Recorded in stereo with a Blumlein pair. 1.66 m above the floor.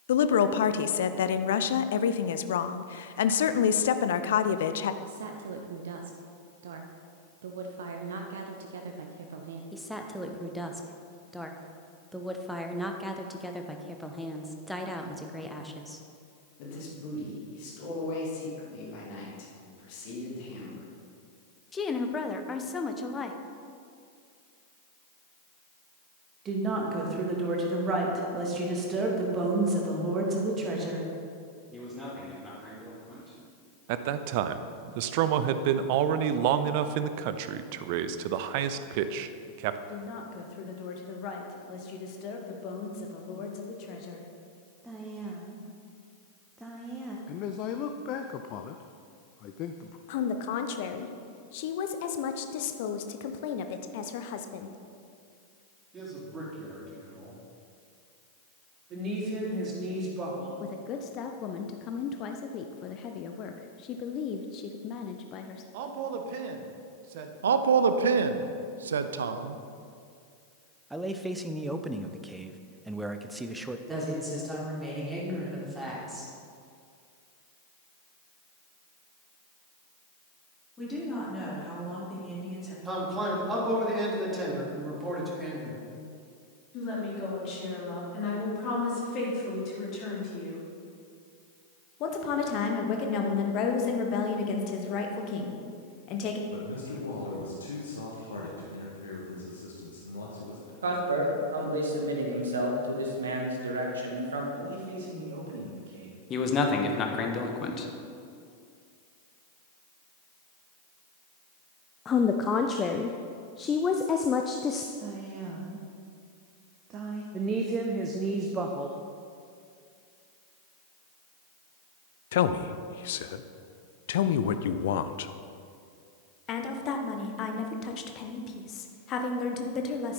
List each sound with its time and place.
0.1 s a woman speaking: 60° left, 0.6 m
5.0 s a woman speaking: 60° right, 0.8 m
9.7 s a woman speaking: straight ahead, 1.2 m
16.6 s a man speaking: 50° left, 3 m
21.7 s a woman speaking: 20° left, 1.0 m
26.4 s a woman speaking: 25° right, 2.5 m
31.7 s a man speaking: 5° left, 4 m
33.9 s a man speaking: 45° right, 0.6 m
39.9 s a woman speaking: 40° left, 1.8 m
44.8 s a woman speaking: 5° right, 1.3 m
47.3 s a man speaking: 40° left, 0.5 m
50.1 s a woman speaking: 50° left, 0.8 m
55.9 s a man speaking: 15° right, 4.5 m
58.9 s a woman speaking: 30° right, 3.5 m
60.6 s a woman speaking: 35° left, 0.7 m
65.7 s a man speaking: 50° right, 1.1 m
67.4 s a man speaking: 65° right, 0.7 m
70.9 s a man speaking: 5° right, 0.8 m
73.9 s a woman speaking: 5° right, 3.5 m
80.8 s a woman speaking: 10° left, 4 m
82.8 s a man speaking: 10° right, 3.5 m
86.7 s a woman speaking: 35° left, 4 m
92.0 s a woman speaking: 40° left, 1.7 m
96.5 s a man speaking: 70° left, 1.4 m
100.8 s a man speaking: 65° right, 1.9 m
104.5 s a man speaking: 60° right, 2.5 m
106.3 s a man speaking: 30° left, 1.4 m
112.0 s a woman speaking: 25° left, 0.6 m
115.0 s a woman speaking: 30° right, 1.3 m
117.3 s a woman speaking: 20° right, 0.9 m
122.3 s a man speaking: 55° left, 0.6 m
126.5 s a woman speaking: 35° left, 1.3 m